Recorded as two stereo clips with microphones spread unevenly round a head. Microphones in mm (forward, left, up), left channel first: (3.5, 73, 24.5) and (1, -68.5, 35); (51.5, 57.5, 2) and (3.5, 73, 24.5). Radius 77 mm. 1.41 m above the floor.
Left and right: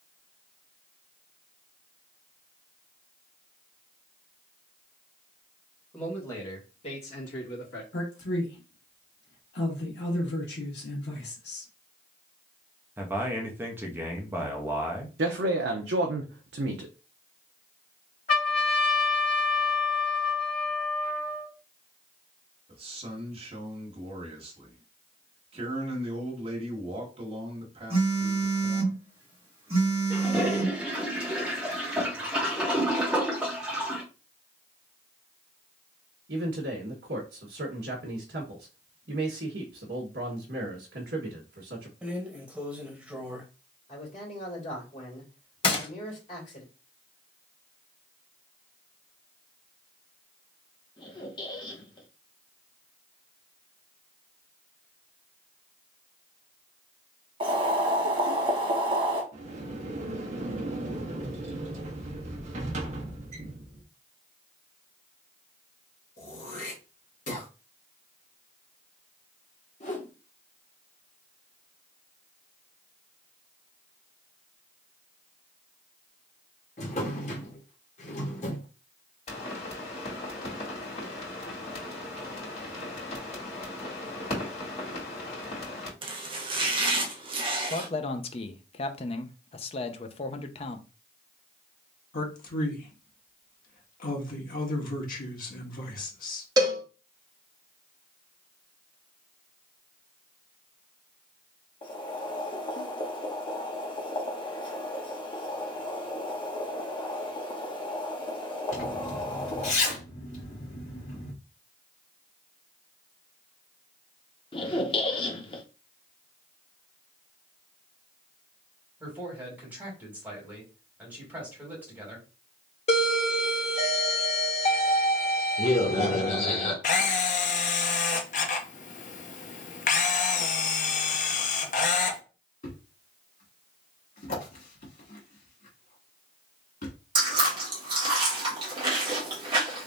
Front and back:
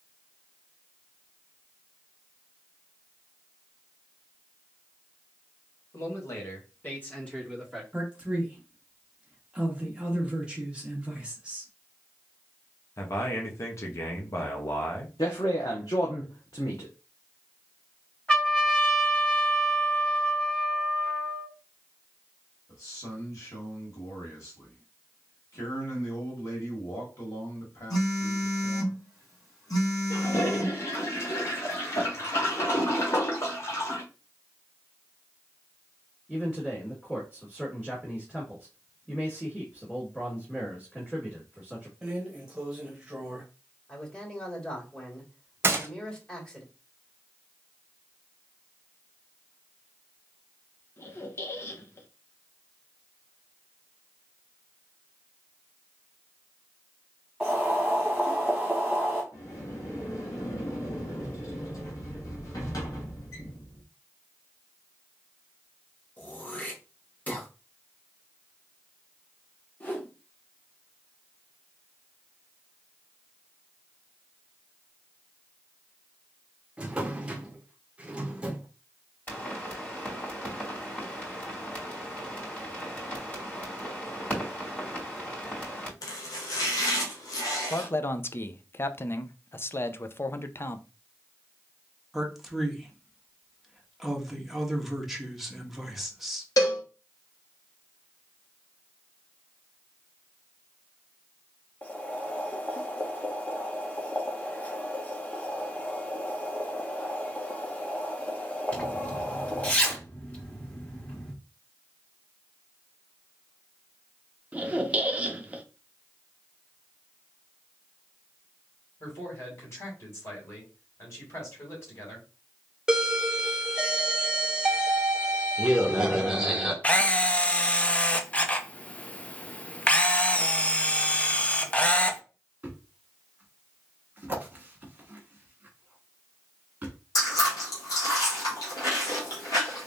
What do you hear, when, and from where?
5.9 s a man speaking: 5° left, 1.5 m; by 7.8 s 70° left, 1.7 m
7.9 s a man speaking: 95° left, 1.3 m
13.0 s a man speaking: 15° right, 0.8 m
15.2 s a man speaking: 85° right, 0.5 m
18.3 s a trumpet: 55° left, 2.5 m
22.7 s a man speaking: 40° right, 1.7 m
27.9 s a phone buzzing: 20° right, 2.5 m
30.1 s a toilet flushing: 30° right, 1.1 m
36.3 s a man speaking: 105° right, 1.3 m
42.0 s a drawer: 165° right, 0.8 m
43.9 s a man speaking: 50° left, 2.5 m
45.6 s a gunshot: 145° left, 0.8 m
51.0 s a squeak: 25° left, 0.9 m
57.4 s boiling: 135° right, 0.9 m
59.3 s a sliding door: 50° right, 1.0 m
66.2 s throat clearing: 50° left, 1.9 m
69.8 s a whoosh: 50° left, 1.5 m
76.8 s a drawer: 130° left, 0.8 m
79.3 s a pop: 40° left, 2.5 m
86.0 s chopping: 40° right, 0.8 m
87.7 s a man speaking: 35° left, 0.5 m
92.1 s a man speaking: 70° left, 1.4 m
96.6 s a cowbell: 35° right, 1.0 m
101.8 s boiling: 30° left, 1.1 m
108.7 s a zipper: 50° left, 2 m
114.5 s a squeak: 145° left, 0.5 m
119.0 s a man speaking: 10° right, 2.5 m
122.9 s a doorbell: 70° left, 1.0 m
126.8 s a camera shutter: 65° left, 0.5 m
132.6 s a thud: 130° left, 1.5 m
137.2 s chewing: 35° right, 1.5 m